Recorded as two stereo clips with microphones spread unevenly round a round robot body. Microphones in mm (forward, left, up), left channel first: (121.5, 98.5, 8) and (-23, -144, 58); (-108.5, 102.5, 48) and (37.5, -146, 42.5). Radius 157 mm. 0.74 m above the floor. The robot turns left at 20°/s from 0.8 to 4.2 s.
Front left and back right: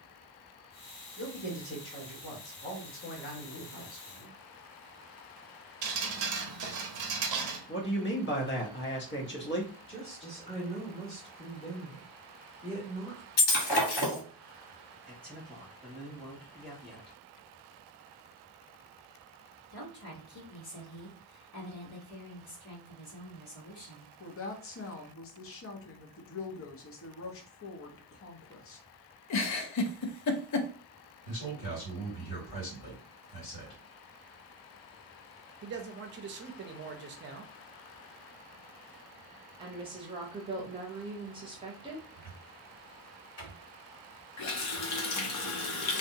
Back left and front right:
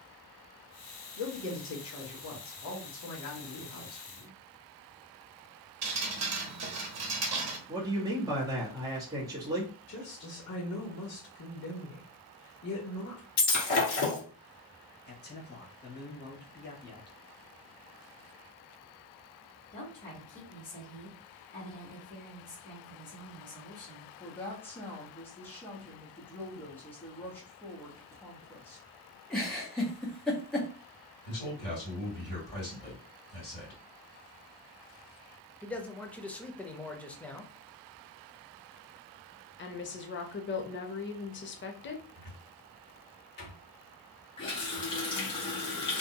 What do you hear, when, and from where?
1.2 s a man speaking: 140° left, 1.2 m; by 4.3 s 80° left, 1.2 m
5.8 s dripping: 95° right, 0.8 m
7.7 s a man speaking: 20° left, 0.9 m
9.9 s a woman speaking: 115° left, 0.9 m
13.4 s breaking glass: 75° left, 1.8 m
15.1 s a man speaking: 125° left, 1.2 m
19.7 s a woman speaking: 60° left, 1.8 m
24.2 s a woman speaking: 40° left, 0.8 m
29.3 s a giggle: 30° left, 0.5 m
31.2 s a man speaking: 65° left, 1.8 m
35.6 s a man speaking: 155° right, 0.5 m
39.6 s a woman speaking: 160° left, 0.6 m
42.1 s a cupboard door: 70° left, 1.9 m
44.4 s a running tap: 45° left, 0.7 m